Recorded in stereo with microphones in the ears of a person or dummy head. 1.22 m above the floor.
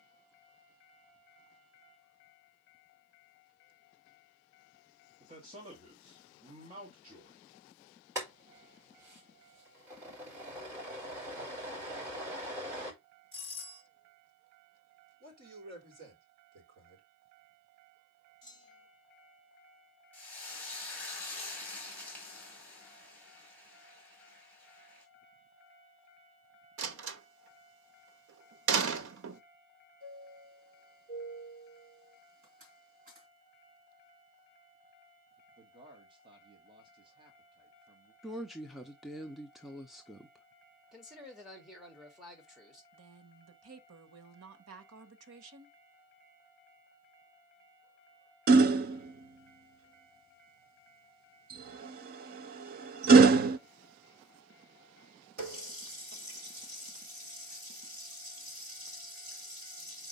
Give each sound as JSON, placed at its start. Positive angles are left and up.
{"t": 5.2, "sound": "a man speaking", "side_deg": -35, "distance_m": 2.0}
{"t": 8.2, "sound": "boiling", "side_deg": -15, "distance_m": 4.5}
{"t": 13.3, "sound": "a doorbell", "side_deg": -30, "distance_m": 4.5}
{"t": 15.2, "sound": "a man speaking", "side_deg": -55, "distance_m": 3.5}
{"t": 18.4, "sound": "a clunk", "side_deg": -30, "distance_m": 5.0}
{"t": 20.1, "sound": "frying", "side_deg": 10, "distance_m": 2.5}
{"t": 26.8, "sound": "a door slam", "side_deg": -70, "distance_m": 0.9}
{"t": 30.0, "sound": "a chime", "side_deg": -45, "distance_m": 3.0}
{"t": 35.6, "sound": "a man speaking", "side_deg": -25, "distance_m": 1.6}
{"t": 38.2, "sound": "a woman speaking", "side_deg": 0, "distance_m": 0.6}
{"t": 40.9, "sound": "a man speaking", "side_deg": -5, "distance_m": 2.0}
{"t": 42.9, "sound": "a woman speaking", "side_deg": -85, "distance_m": 1.2}
{"t": 48.5, "sound": "hammering", "side_deg": -45, "distance_m": 0.5}
{"t": 55.4, "sound": "a running tap", "side_deg": -50, "distance_m": 2.0}